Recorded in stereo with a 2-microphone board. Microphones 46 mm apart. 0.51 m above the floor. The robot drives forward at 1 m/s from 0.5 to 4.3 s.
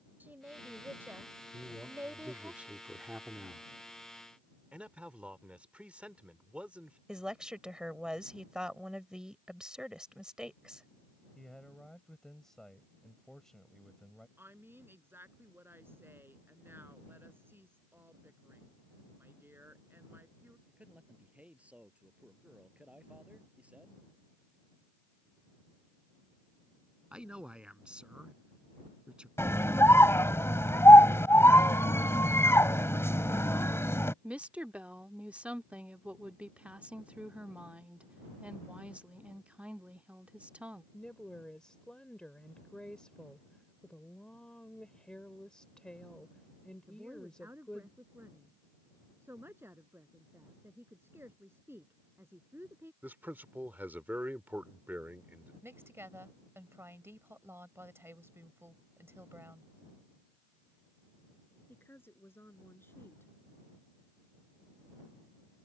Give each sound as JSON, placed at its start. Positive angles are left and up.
{"t": 0.2, "sound": "a woman speaking", "side_deg": -45}
{"t": 1.5, "sound": "a man speaking", "side_deg": -20}
{"t": 4.7, "sound": "a man speaking", "side_deg": -30}
{"t": 7.1, "sound": "a woman speaking", "side_deg": -20}
{"t": 11.3, "sound": "a man speaking", "side_deg": 10}
{"t": 14.4, "sound": "a woman speaking", "side_deg": -60}
{"t": 20.7, "sound": "a man speaking", "side_deg": -30}
{"t": 27.1, "sound": "a man speaking", "side_deg": -20}
{"t": 29.4, "sound": "a scream", "side_deg": 70}
{"t": 34.2, "sound": "a woman speaking", "side_deg": -30}
{"t": 40.9, "sound": "a woman speaking", "side_deg": 20}
{"t": 46.9, "sound": "a woman speaking", "side_deg": -65}
{"t": 53.0, "sound": "a man speaking", "side_deg": -45}
{"t": 55.6, "sound": "a woman speaking", "side_deg": -70}
{"t": 61.7, "sound": "a woman speaking", "side_deg": 55}